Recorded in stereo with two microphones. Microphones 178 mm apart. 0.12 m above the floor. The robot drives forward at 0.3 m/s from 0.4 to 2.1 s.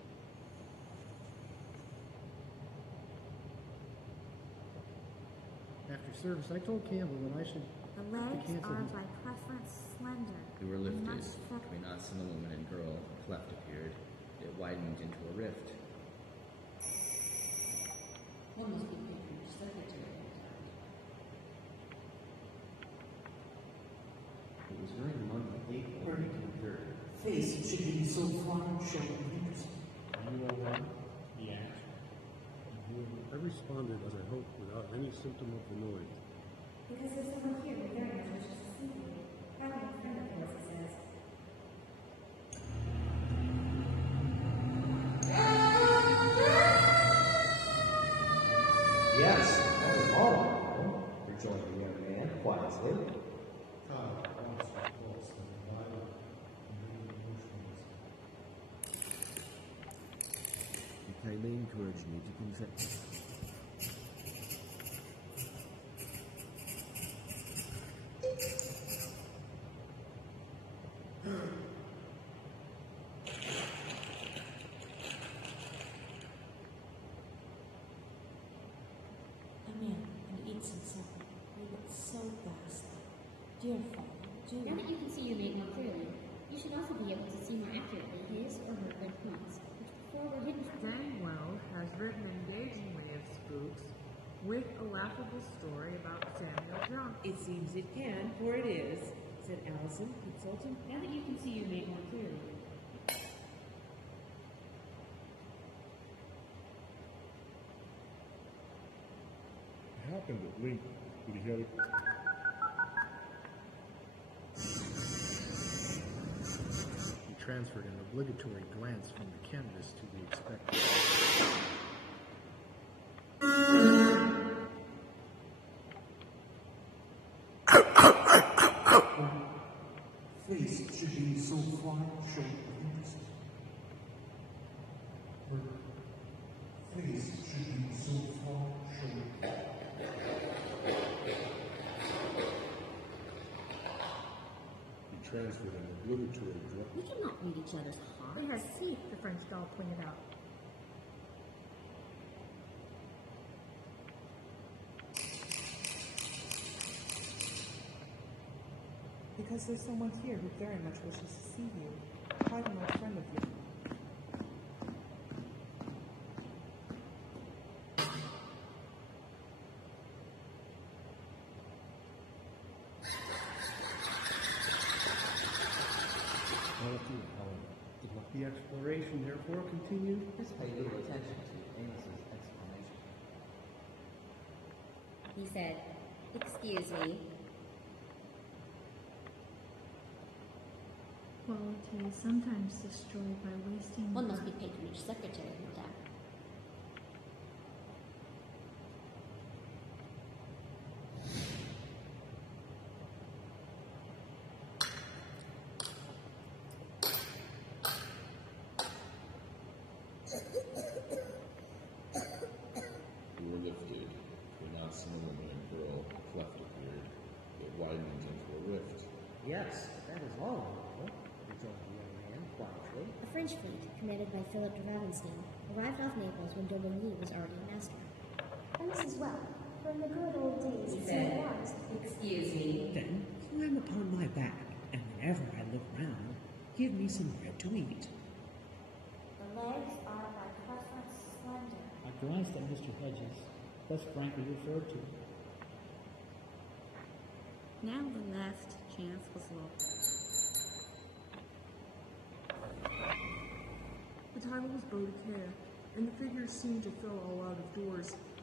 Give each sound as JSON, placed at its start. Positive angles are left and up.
{"t": 5.9, "sound": "a man speaking", "side_deg": 10, "distance_m": 1.3}
{"t": 8.0, "sound": "a woman speaking", "side_deg": 20, "distance_m": 1.1}
{"t": 10.6, "sound": "a man speaking", "side_deg": 5, "distance_m": 2.0}
{"t": 16.8, "sound": "a doorbell", "side_deg": -40, "distance_m": 3.5}
{"t": 18.6, "sound": "a woman speaking", "side_deg": 55, "distance_m": 5.0}
{"t": 24.7, "sound": "a man speaking", "side_deg": 0, "distance_m": 4.5}
{"t": 26.1, "sound": "a man speaking", "side_deg": -40, "distance_m": 8.0}
{"t": 30.1, "sound": "a man speaking", "side_deg": 50, "distance_m": 4.5}
{"t": 33.3, "sound": "a man speaking", "side_deg": 25, "distance_m": 1.1}
{"t": 36.9, "sound": "a woman speaking", "side_deg": 50, "distance_m": 9.5}
{"t": 42.5, "sound": "a siren", "side_deg": 40, "distance_m": 4.5}
{"t": 49.1, "sound": "a man speaking", "side_deg": 40, "distance_m": 6.0}
{"t": 53.9, "sound": "a man speaking", "side_deg": 75, "distance_m": 8.0}
{"t": 58.8, "sound": "a camera shutter", "side_deg": 55, "distance_m": 4.5}
{"t": 61.1, "sound": "a man speaking", "side_deg": -20, "distance_m": 1.0}
{"t": 62.8, "sound": "writing", "side_deg": -15, "distance_m": 2.5}
{"t": 68.2, "sound": "a cowbell", "side_deg": 0, "distance_m": 6.0}
{"t": 71.2, "sound": "a gasp", "side_deg": -55, "distance_m": 5.0}
{"t": 73.3, "sound": "crumpling", "side_deg": -35, "distance_m": 4.0}
{"t": 79.7, "sound": "a woman speaking", "side_deg": -30, "distance_m": 4.0}
{"t": 84.7, "sound": "a woman speaking", "side_deg": -65, "distance_m": 4.0}
{"t": 90.8, "sound": "a woman speaking", "side_deg": 20, "distance_m": 1.2}
{"t": 97.2, "sound": "a woman speaking", "side_deg": -55, "distance_m": 2.0}
{"t": 100.9, "sound": "a woman speaking", "side_deg": 40, "distance_m": 3.0}
{"t": 103.1, "sound": "breaking glass", "side_deg": 50, "distance_m": 1.6}
{"t": 110.0, "sound": "a man speaking", "side_deg": 10, "distance_m": 2.0}
{"t": 111.8, "sound": "a phone buzzing", "side_deg": -20, "distance_m": 1.2}
{"t": 117.3, "sound": "a man speaking", "side_deg": 10, "distance_m": 1.4}
{"t": 120.7, "sound": "a drill", "side_deg": 40, "distance_m": 5.5}
{"t": 123.4, "sound": "an alarm", "side_deg": -15, "distance_m": 0.9}
{"t": 127.7, "sound": "a dog barking", "side_deg": -20, "distance_m": 0.6}
{"t": 129.2, "sound": "a man speaking", "side_deg": -35, "distance_m": 7.0}
{"t": 135.5, "sound": "a man speaking", "side_deg": -45, "distance_m": 7.0}
{"t": 139.3, "sound": "dishes clattering", "side_deg": 70, "distance_m": 7.0}
{"t": 145.1, "sound": "a man speaking", "side_deg": -65, "distance_m": 3.0}
{"t": 146.9, "sound": "a woman speaking", "side_deg": 25, "distance_m": 1.3}
{"t": 148.3, "sound": "a woman speaking", "side_deg": 20, "distance_m": 1.4}
{"t": 155.2, "sound": "scissors", "side_deg": 40, "distance_m": 8.5}
{"t": 159.4, "sound": "a woman speaking", "side_deg": -15, "distance_m": 2.5}
{"t": 162.4, "sound": "footsteps", "side_deg": 10, "distance_m": 0.7}
{"t": 168.0, "sound": "a snare drum", "side_deg": -55, "distance_m": 4.5}
{"t": 173.0, "sound": "a zipper", "side_deg": 70, "distance_m": 4.5}
{"t": 176.8, "sound": "a man speaking", "side_deg": 25, "distance_m": 2.5}
{"t": 178.3, "sound": "a man speaking", "side_deg": -10, "distance_m": 2.0}
{"t": 180.4, "sound": "a man speaking", "side_deg": 20, "distance_m": 5.0}
{"t": 185.4, "sound": "a woman speaking", "side_deg": 45, "distance_m": 2.0}
{"t": 191.4, "sound": "a woman speaking", "side_deg": -5, "distance_m": 1.1}
{"t": 194.1, "sound": "a woman speaking", "side_deg": 0, "distance_m": 3.5}
{"t": 201.1, "sound": "a whoosh", "side_deg": 70, "distance_m": 5.5}
{"t": 204.8, "sound": "a dropped coin", "side_deg": 20, "distance_m": 1.8}
{"t": 210.3, "sound": "a cough", "side_deg": 20, "distance_m": 1.7}
{"t": 213.4, "sound": "a man speaking", "side_deg": -60, "distance_m": 3.0}
{"t": 219.4, "sound": "a man speaking", "side_deg": -20, "distance_m": 2.0}
{"t": 223.2, "sound": "a woman speaking", "side_deg": -45, "distance_m": 1.6}
{"t": 228.8, "sound": "a woman speaking", "side_deg": -15, "distance_m": 6.0}
{"t": 230.9, "sound": "a woman speaking", "side_deg": 65, "distance_m": 10.0}
{"t": 232.9, "sound": "a woman speaking", "side_deg": 55, "distance_m": 1.8}
{"t": 239.4, "sound": "a woman speaking", "side_deg": 25, "distance_m": 5.5}
{"t": 242.0, "sound": "a man speaking", "side_deg": 30, "distance_m": 2.5}
{"t": 247.8, "sound": "a woman speaking", "side_deg": -5, "distance_m": 1.1}
{"t": 249.8, "sound": "a bicycle bell", "side_deg": -15, "distance_m": 2.5}
{"t": 252.6, "sound": "a cat meowing", "side_deg": -30, "distance_m": 3.5}
{"t": 254.3, "sound": "a woman speaking", "side_deg": 15, "distance_m": 1.1}